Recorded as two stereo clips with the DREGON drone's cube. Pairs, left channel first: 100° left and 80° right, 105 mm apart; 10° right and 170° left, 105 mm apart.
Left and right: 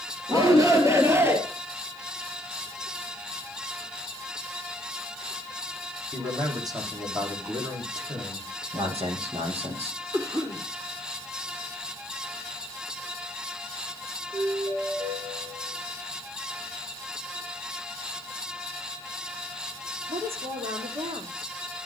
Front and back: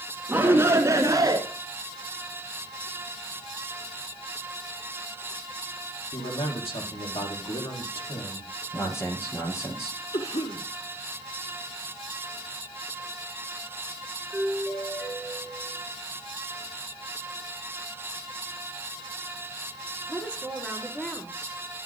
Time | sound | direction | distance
0.3 | a shout | 120° right | 2 m
6.1 | a man speaking | 30° right | 6.5 m
8.7 | a man speaking | 75° right | 5.5 m
10.1 | a cough | 20° right | 4 m
14.3 | a doorbell | 115° right | 5.5 m
20.1 | a woman speaking | 90° right | 4 m